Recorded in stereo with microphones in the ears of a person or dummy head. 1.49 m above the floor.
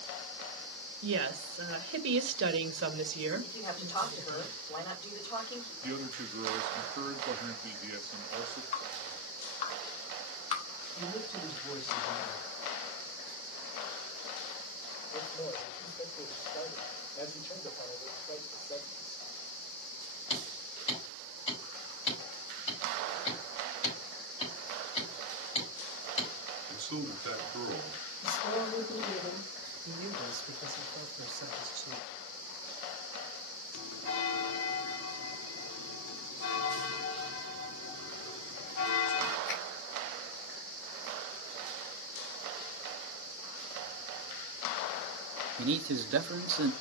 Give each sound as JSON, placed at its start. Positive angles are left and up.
{"t": 1.0, "sound": "a woman speaking", "side_deg": -65, "distance_m": 1.2}
{"t": 3.4, "sound": "a man speaking", "side_deg": 15, "distance_m": 5.0}
{"t": 5.8, "sound": "a man speaking", "side_deg": -55, "distance_m": 0.9}
{"t": 8.7, "sound": "dripping", "side_deg": 35, "distance_m": 1.2}
{"t": 11.0, "sound": "a man speaking", "side_deg": 0, "distance_m": 4.5}
{"t": 15.1, "sound": "a man speaking", "side_deg": 10, "distance_m": 4.5}
{"t": 20.3, "sound": "hammering", "side_deg": 30, "distance_m": 4.0}
{"t": 26.7, "sound": "a man speaking", "side_deg": -80, "distance_m": 1.7}
{"t": 28.2, "sound": "a woman speaking", "side_deg": 20, "distance_m": 4.5}
{"t": 29.9, "sound": "a man speaking", "side_deg": -70, "distance_m": 1.4}
{"t": 33.7, "sound": "a bell", "side_deg": 75, "distance_m": 0.8}
{"t": 39.5, "sound": "a finger snap", "side_deg": 60, "distance_m": 2.5}
{"t": 45.6, "sound": "a man speaking", "side_deg": -75, "distance_m": 0.6}